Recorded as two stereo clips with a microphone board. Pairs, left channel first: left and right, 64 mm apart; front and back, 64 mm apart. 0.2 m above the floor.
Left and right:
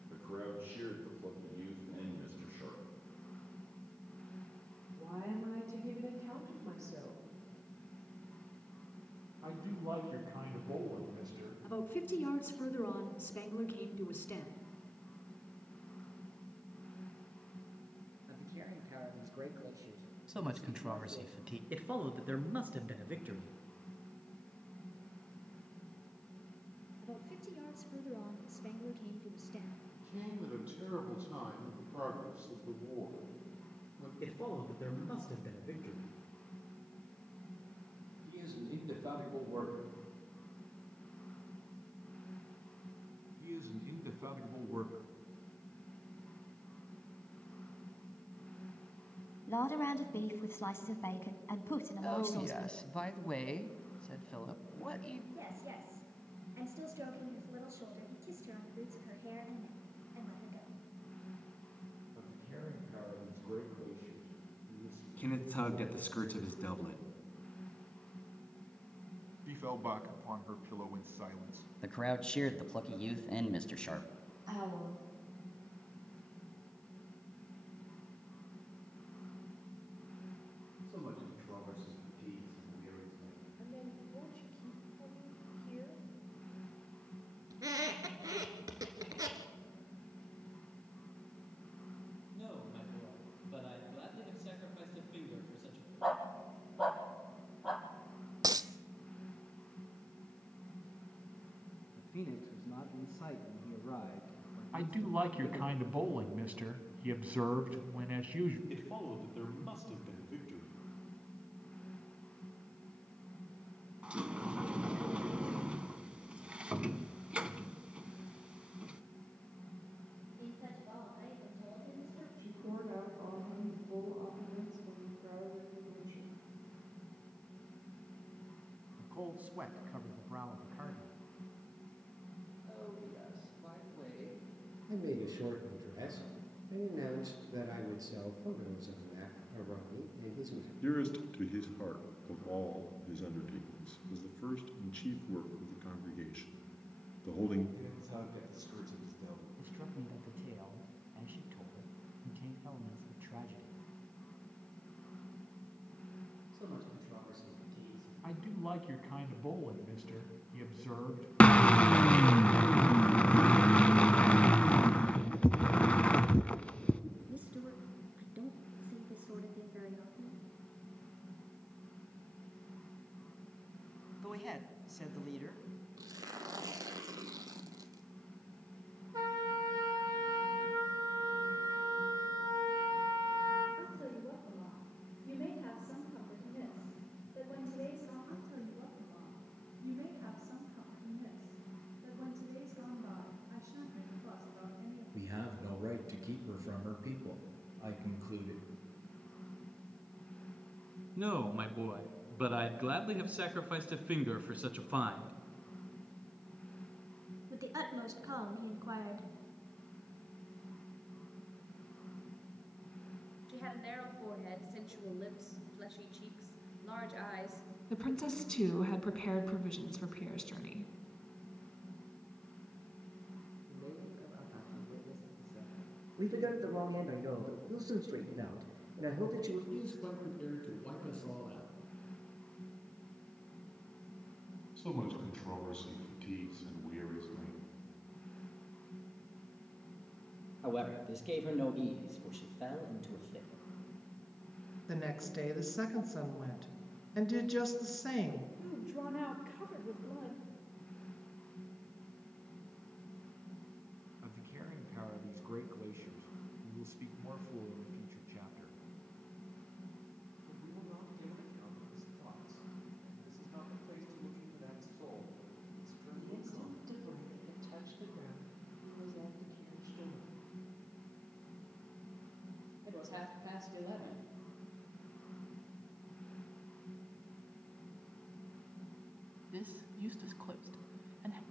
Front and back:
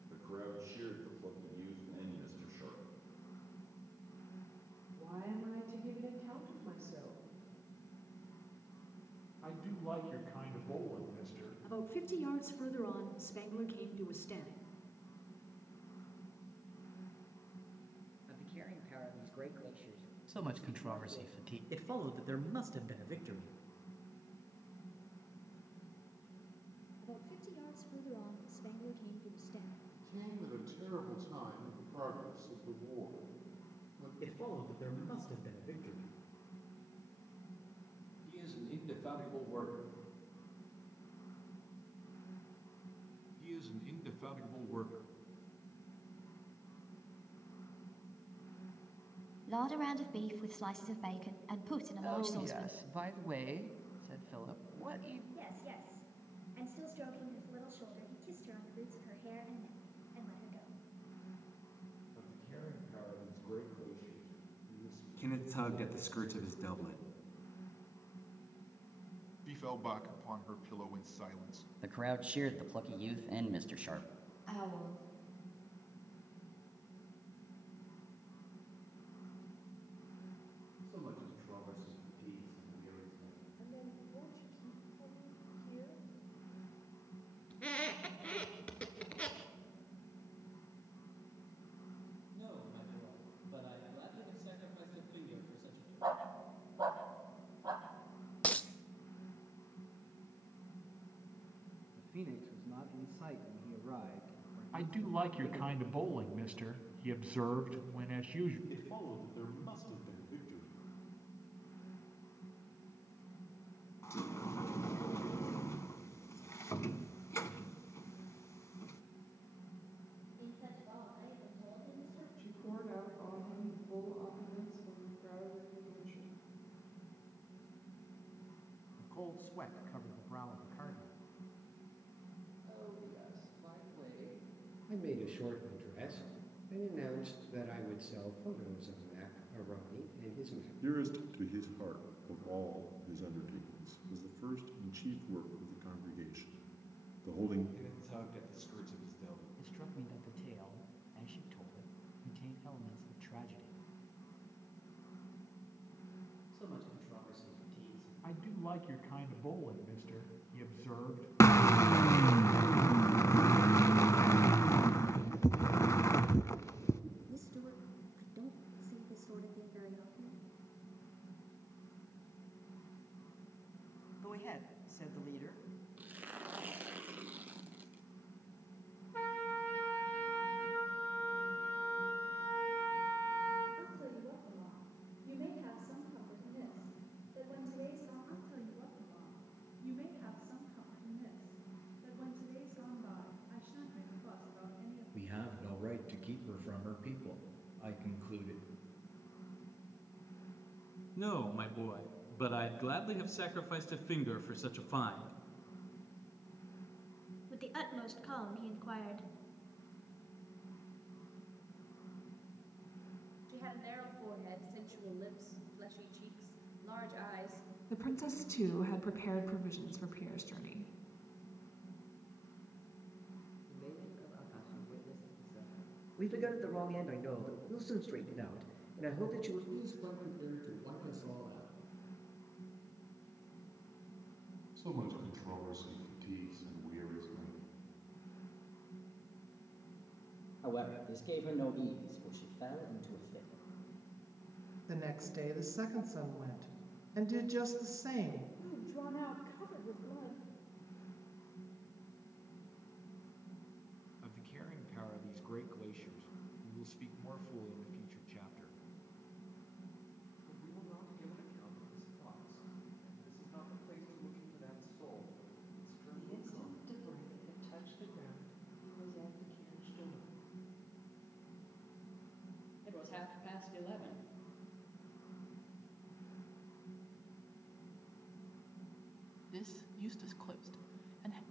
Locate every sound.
0.1 s a man speaking: 145° right, 9.5 m
5.0 s a woman speaking: 130° right, 8.5 m
9.4 s a man speaking: 85° right, 7.5 m
11.6 s a woman speaking: 35° left, 2.5 m
18.3 s a man speaking: 115° right, 3 m
20.3 s a man speaking: 145° right, 1.2 m
21.7 s a man speaking: 155° right, 2 m
27.0 s a woman speaking: 5° left, 3 m
29.9 s a man speaking: 155° right, 7 m
34.2 s a man speaking: 25° left, 3 m
38.3 s a man speaking: 75° right, 7 m
43.4 s a man speaking: 90° right, 1.9 m
49.5 s a woman speaking: 80° left, 1.5 m
52.0 s a woman speaking: 150° left, 1.1 m
55.4 s a woman speaking: 130° right, 4 m
62.1 s a man speaking: 45° right, 6 m
65.2 s a man speaking: 35° left, 2 m
69.5 s a man speaking: 95° right, 1.2 m
71.8 s a man speaking: 145° left, 1.0 m
74.5 s a woman speaking: 80° right, 9.5 m
80.8 s a man speaking: 145° right, 8.5 m
83.6 s a woman speaking: 15° left, 4.5 m
87.5 s a squeak: 70° right, 1.9 m
92.3 s a man speaking: 175° right, 7 m
96.0 s a dog barking: 175° right, 3 m
98.4 s a dropped coin: 70° right, 0.5 m
102.0 s a man speaking: 140° left, 1.5 m
104.7 s a man speaking: 135° right, 1.8 m
108.7 s a man speaking: straight ahead, 5 m
114.0 s a sliding door: 20° right, 0.7 m
120.4 s a woman speaking: 140° right, 5 m
122.4 s a woman speaking: 80° right, 10 m
129.0 s a man speaking: 40° right, 1.2 m
132.7 s a woman speaking: 170° right, 8 m
134.9 s a man speaking: 110° right, 4.5 m
140.8 s a man speaking: 165° left, 2.5 m
147.7 s a man speaking: 80° right, 5.5 m
149.6 s a man speaking: 65° right, 1.8 m
156.5 s a man speaking: 80° right, 7 m
158.2 s a man speaking: 5° left, 1.5 m
161.4 s a drill: 25° left, 0.6 m
167.3 s a woman speaking: 155° right, 2.5 m
174.2 s a man speaking: straight ahead, 1.5 m
176.0 s tearing paper: 115° right, 1.1 m
179.1 s a trumpet: 60° right, 3 m
183.8 s a woman speaking: 160° left, 3 m
188.3 s a woman speaking: 125° right, 3.5 m
195.1 s a man speaking: 120° right, 4 m
201.2 s a man speaking: 25° right, 1.7 m
207.5 s a woman speaking: 80° right, 2.5 m
213.5 s a woman speaking: 170° right, 3.5 m
217.9 s a woman speaking: 15° left, 2 m
223.7 s a man speaking: 75° right, 2.5 m
226.2 s a man speaking: 90° right, 3 m
229.7 s a man speaking: 165° left, 5.5 m
234.8 s a man speaking: 175° left, 6.5 m
240.6 s a man speaking: straight ahead, 4 m
244.9 s a woman speaking: straight behind, 2.5 m
248.6 s a woman speaking: 5° right, 4.5 m
254.2 s a man speaking: 75° right, 1.9 m
260.4 s a man speaking: 60° right, 8.5 m
266.2 s a woman speaking: 60° right, 7 m
272.9 s a man speaking: 60° right, 4.5 m
279.5 s a woman speaking: 70° right, 1.1 m